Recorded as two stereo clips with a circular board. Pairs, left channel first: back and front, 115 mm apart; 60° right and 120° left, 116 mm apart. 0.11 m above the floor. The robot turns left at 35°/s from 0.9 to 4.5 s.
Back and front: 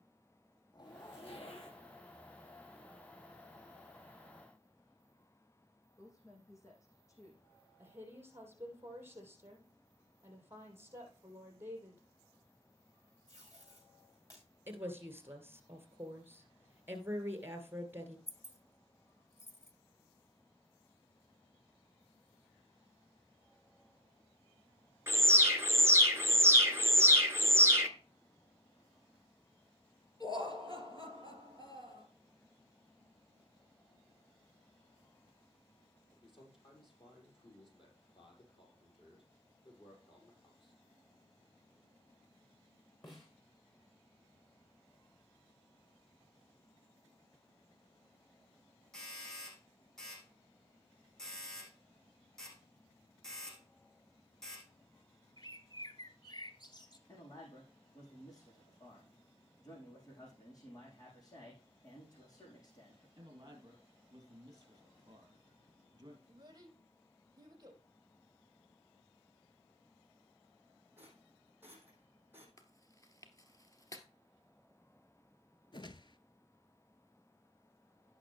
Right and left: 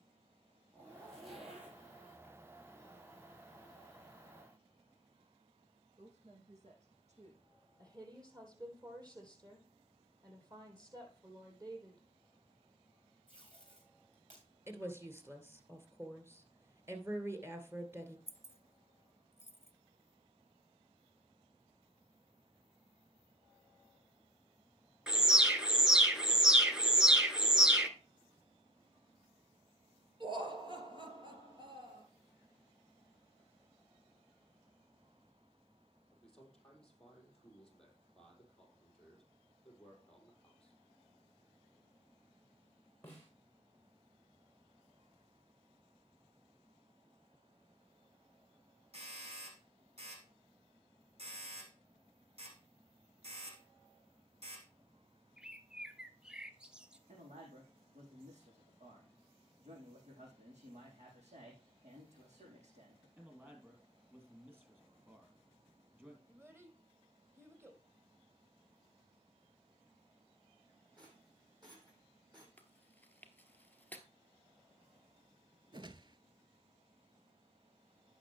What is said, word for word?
Oops, man, who's that? Two. A hideous husband for her sister, and a fine step for Lord David. It was useless, of course. Every effort that he We sometimes find tools left by the carpenter that worked on the house. Ethel Ladbrokes was the mistress of the farm. Jointly with her husband, she might have her say, and to a certain extent, Emma Ladbrokes was the mistress of the farm. You ready? Here we go.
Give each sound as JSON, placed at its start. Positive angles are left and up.
{"t": 0.7, "sound": "a zipper", "azimuth_deg": -135, "distance_m": 4.0}
{"t": 6.0, "sound": "a woman speaking", "azimuth_deg": 120, "distance_m": 4.5}
{"t": 7.8, "sound": "a woman speaking", "azimuth_deg": 70, "distance_m": 3.5}
{"t": 13.3, "sound": "tape being pulled", "azimuth_deg": 120, "distance_m": 5.5}
{"t": 14.7, "sound": "a woman speaking", "azimuth_deg": 60, "distance_m": 2.0}
{"t": 18.3, "sound": "keys jangling", "azimuth_deg": -120, "distance_m": 1.1}
{"t": 25.1, "sound": "an alarm", "azimuth_deg": 40, "distance_m": 1.2}
{"t": 30.2, "sound": "laughter", "azimuth_deg": 140, "distance_m": 2.5}
{"t": 36.1, "sound": "a man speaking", "azimuth_deg": -145, "distance_m": 4.5}
{"t": 43.0, "sound": "a snare drum", "azimuth_deg": -130, "distance_m": 3.5}
{"t": 48.9, "sound": "a doorbell", "azimuth_deg": 95, "distance_m": 6.0}
{"t": 55.4, "sound": "a bird", "azimuth_deg": -160, "distance_m": 0.9}
{"t": 57.1, "sound": "a man speaking", "azimuth_deg": 120, "distance_m": 5.0}
{"t": 63.2, "sound": "a man speaking", "azimuth_deg": 50, "distance_m": 3.0}
{"t": 66.3, "sound": "a child speaking", "azimuth_deg": 50, "distance_m": 2.0}
{"t": 71.0, "sound": "a rattle", "azimuth_deg": 70, "distance_m": 4.0}
{"t": 72.6, "sound": "chewing", "azimuth_deg": -130, "distance_m": 1.2}
{"t": 75.7, "sound": "a whoosh", "azimuth_deg": 150, "distance_m": 0.6}